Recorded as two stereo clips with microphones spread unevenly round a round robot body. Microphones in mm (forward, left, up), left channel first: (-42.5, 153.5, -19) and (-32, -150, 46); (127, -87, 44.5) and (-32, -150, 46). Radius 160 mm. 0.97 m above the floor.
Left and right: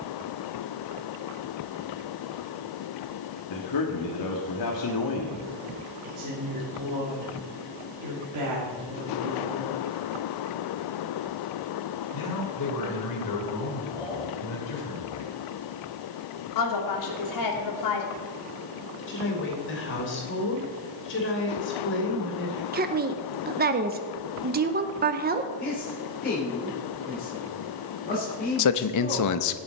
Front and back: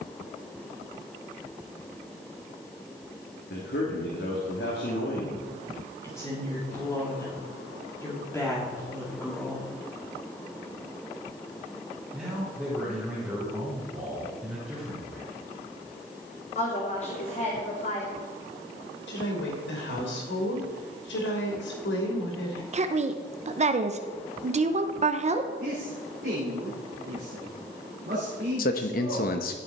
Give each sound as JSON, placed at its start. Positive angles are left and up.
{"t": 3.5, "sound": "a man speaking", "azimuth_deg": 65, "distance_m": 1.5}
{"t": 6.0, "sound": "a woman speaking", "azimuth_deg": -50, "distance_m": 2.5}
{"t": 12.1, "sound": "a man speaking", "azimuth_deg": 115, "distance_m": 4.5}
{"t": 16.6, "sound": "a woman speaking", "azimuth_deg": 85, "distance_m": 3.0}
{"t": 19.1, "sound": "a woman speaking", "azimuth_deg": 35, "distance_m": 3.0}
{"t": 22.7, "sound": "a woman speaking", "azimuth_deg": -150, "distance_m": 0.8}
{"t": 25.6, "sound": "a man speaking", "azimuth_deg": 150, "distance_m": 4.0}
{"t": 28.6, "sound": "a man speaking", "azimuth_deg": 65, "distance_m": 0.8}